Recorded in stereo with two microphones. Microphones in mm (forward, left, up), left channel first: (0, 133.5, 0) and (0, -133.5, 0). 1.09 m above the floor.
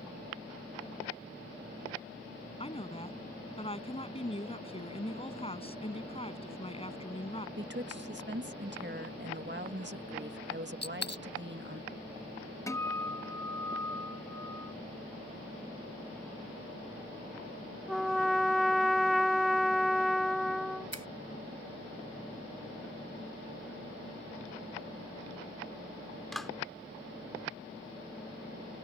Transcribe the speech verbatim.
I know that, but I cannot be mewed up here in the old house and deprived of my afternoon run. Betwixt suspense and terror and the wildness of grief, I was obliged to lean on it.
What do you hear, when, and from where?
2.6 s a woman speaking: 20° left (ahead or behind)
7.6 s a woman speaking: 40° right (ahead or behind)
10.8 s a dropped coin: 40° left (ahead or behind)
12.7 s a guitar: 10° left (ahead or behind)
17.9 s a trumpet: centre (ahead or behind)
20.9 s a finger snap: 80° right
26.3 s a clap: centre (ahead or behind)